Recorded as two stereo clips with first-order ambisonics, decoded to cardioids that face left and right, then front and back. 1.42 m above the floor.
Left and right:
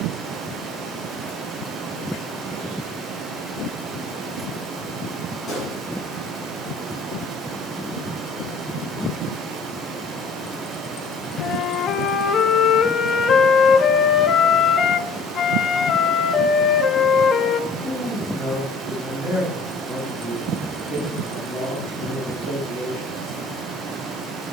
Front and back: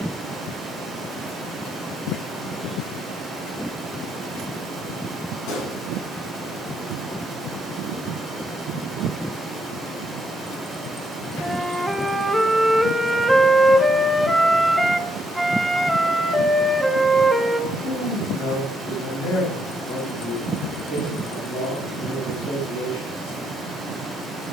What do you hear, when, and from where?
5.5 s a gunshot: 25° left, 10 m
11.4 s a flute: 90° left, 0.8 m
17.7 s a man speaking: 15° left, 9.5 m